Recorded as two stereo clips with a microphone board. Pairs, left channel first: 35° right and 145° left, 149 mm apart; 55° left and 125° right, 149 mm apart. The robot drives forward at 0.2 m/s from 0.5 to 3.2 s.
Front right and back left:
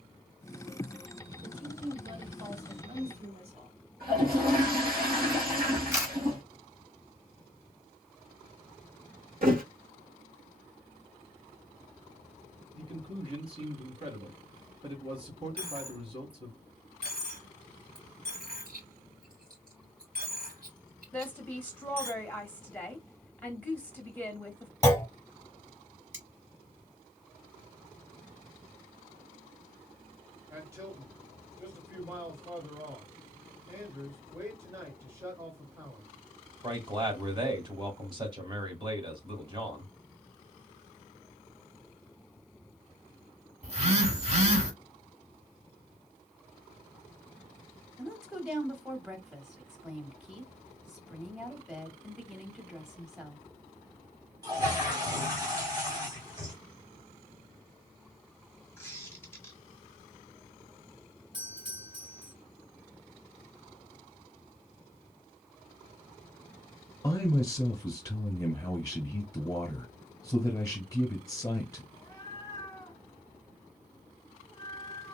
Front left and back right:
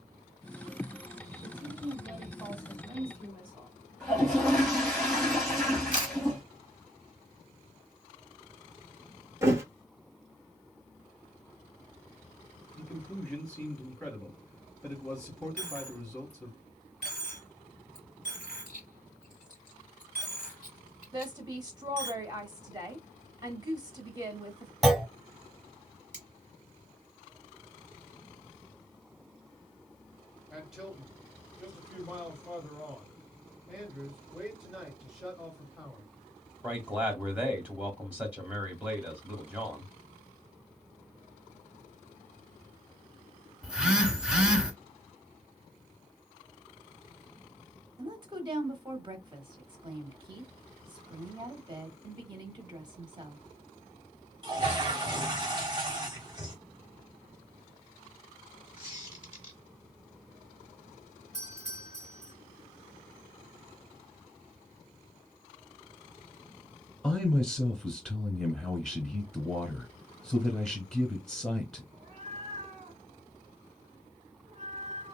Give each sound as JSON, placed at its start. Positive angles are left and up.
{"t": 1.4, "sound": "a woman speaking", "azimuth_deg": 160, "distance_m": 1.9}
{"t": 4.0, "sound": "a toilet flushing", "azimuth_deg": 145, "distance_m": 2.0}
{"t": 5.9, "sound": "a camera shutter", "azimuth_deg": -155, "distance_m": 1.3}
{"t": 9.4, "sound": "a thud", "azimuth_deg": 165, "distance_m": 0.8}
{"t": 12.7, "sound": "a man speaking", "azimuth_deg": 135, "distance_m": 1.9}
{"t": 15.6, "sound": "a dropped coin", "azimuth_deg": 150, "distance_m": 2.5}
{"t": 21.1, "sound": "a woman speaking", "azimuth_deg": -100, "distance_m": 1.0}
{"t": 24.8, "sound": "a clunk", "azimuth_deg": -35, "distance_m": 0.7}
{"t": 26.1, "sound": "cutlery clinking", "azimuth_deg": -140, "distance_m": 1.1}
{"t": 30.5, "sound": "a man speaking", "azimuth_deg": 155, "distance_m": 1.0}
{"t": 36.6, "sound": "a man speaking", "azimuth_deg": 165, "distance_m": 1.3}
{"t": 43.6, "sound": "a phone buzzing", "azimuth_deg": 155, "distance_m": 0.7}
{"t": 48.0, "sound": "a woman speaking", "azimuth_deg": -130, "distance_m": 1.0}
{"t": 54.4, "sound": "a toilet flushing", "azimuth_deg": -165, "distance_m": 1.7}
{"t": 58.8, "sound": "a squeak", "azimuth_deg": -100, "distance_m": 1.1}
{"t": 61.3, "sound": "a doorbell", "azimuth_deg": 180, "distance_m": 2.5}
{"t": 67.0, "sound": "a man speaking", "azimuth_deg": -25, "distance_m": 1.1}
{"t": 71.9, "sound": "a cat meowing", "azimuth_deg": -100, "distance_m": 1.3}